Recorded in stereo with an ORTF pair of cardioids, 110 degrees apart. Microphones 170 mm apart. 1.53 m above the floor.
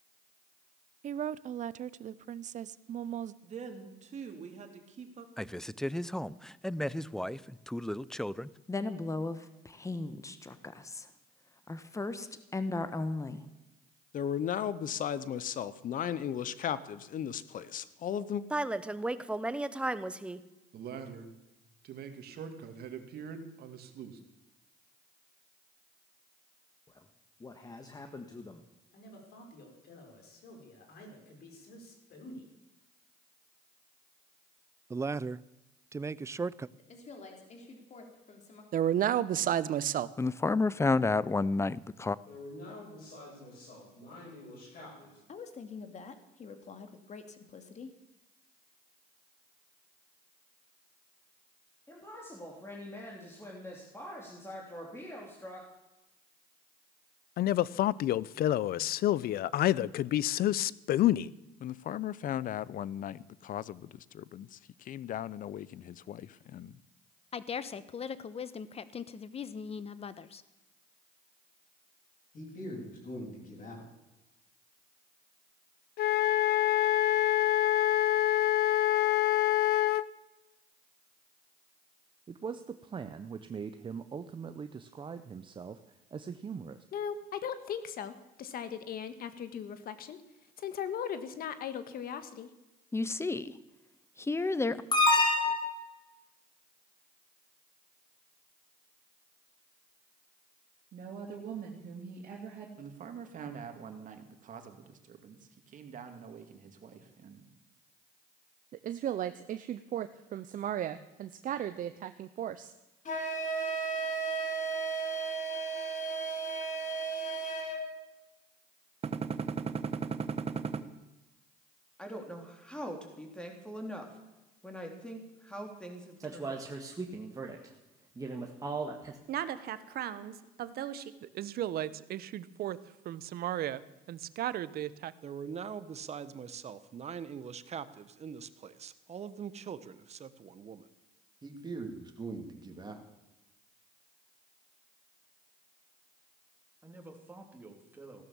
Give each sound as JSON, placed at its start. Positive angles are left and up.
{"t": 1.0, "sound": "a woman speaking", "azimuth_deg": -45, "distance_m": 0.7}
{"t": 3.4, "sound": "a woman speaking", "azimuth_deg": -40, "distance_m": 3.0}
{"t": 5.4, "sound": "a man speaking", "azimuth_deg": 5, "distance_m": 0.5}
{"t": 8.7, "sound": "a woman speaking", "azimuth_deg": 20, "distance_m": 1.2}
{"t": 14.1, "sound": "a man speaking", "azimuth_deg": 55, "distance_m": 0.8}
{"t": 18.5, "sound": "a woman speaking", "azimuth_deg": -5, "distance_m": 1.0}
{"t": 20.7, "sound": "a man speaking", "azimuth_deg": -65, "distance_m": 2.5}
{"t": 26.9, "sound": "a man speaking", "azimuth_deg": 25, "distance_m": 1.4}
{"t": 28.9, "sound": "a man speaking", "azimuth_deg": 70, "distance_m": 5.0}
{"t": 34.9, "sound": "a man speaking", "azimuth_deg": -15, "distance_m": 0.5}
{"t": 36.8, "sound": "a woman speaking", "azimuth_deg": 45, "distance_m": 3.0}
{"t": 38.7, "sound": "a man speaking", "azimuth_deg": -55, "distance_m": 0.9}
{"t": 40.2, "sound": "a man speaking", "azimuth_deg": 15, "distance_m": 0.5}
{"t": 42.2, "sound": "a man speaking", "azimuth_deg": 60, "distance_m": 8.5}
{"t": 45.3, "sound": "a woman speaking", "azimuth_deg": 45, "distance_m": 2.0}
{"t": 51.9, "sound": "a woman speaking", "azimuth_deg": 15, "distance_m": 3.0}
{"t": 57.4, "sound": "a man speaking", "azimuth_deg": 65, "distance_m": 0.6}
{"t": 61.6, "sound": "a man speaking", "azimuth_deg": 55, "distance_m": 0.6}
{"t": 67.3, "sound": "a woman speaking", "azimuth_deg": 35, "distance_m": 1.1}
{"t": 72.3, "sound": "a man speaking", "azimuth_deg": 55, "distance_m": 8.0}
{"t": 76.0, "sound": "a flute", "azimuth_deg": 65, "distance_m": 0.6}
{"t": 82.3, "sound": "a man speaking", "azimuth_deg": -30, "distance_m": 0.7}
{"t": 86.9, "sound": "a woman speaking", "azimuth_deg": 60, "distance_m": 1.4}
{"t": 92.9, "sound": "a woman speaking", "azimuth_deg": 15, "distance_m": 0.8}
{"t": 94.9, "sound": "an alarm", "azimuth_deg": 25, "distance_m": 3.5}
{"t": 100.9, "sound": "a woman speaking", "azimuth_deg": -55, "distance_m": 3.0}
{"t": 102.8, "sound": "a man speaking", "azimuth_deg": -50, "distance_m": 2.5}
{"t": 108.7, "sound": "a woman speaking", "azimuth_deg": -55, "distance_m": 0.7}
{"t": 113.0, "sound": "a flute", "azimuth_deg": 50, "distance_m": 4.0}
{"t": 119.0, "sound": "a gunshot", "azimuth_deg": -35, "distance_m": 1.1}
{"t": 122.0, "sound": "a woman speaking", "azimuth_deg": 5, "distance_m": 3.5}
{"t": 126.2, "sound": "a man speaking", "azimuth_deg": -20, "distance_m": 1.8}
{"t": 129.3, "sound": "a woman speaking", "azimuth_deg": -65, "distance_m": 1.3}
{"t": 131.2, "sound": "a woman speaking", "azimuth_deg": -65, "distance_m": 0.9}
{"t": 135.2, "sound": "a man speaking", "azimuth_deg": -40, "distance_m": 1.1}
{"t": 141.4, "sound": "a man speaking", "azimuth_deg": -25, "distance_m": 3.0}
{"t": 146.8, "sound": "a man speaking", "azimuth_deg": -10, "distance_m": 3.5}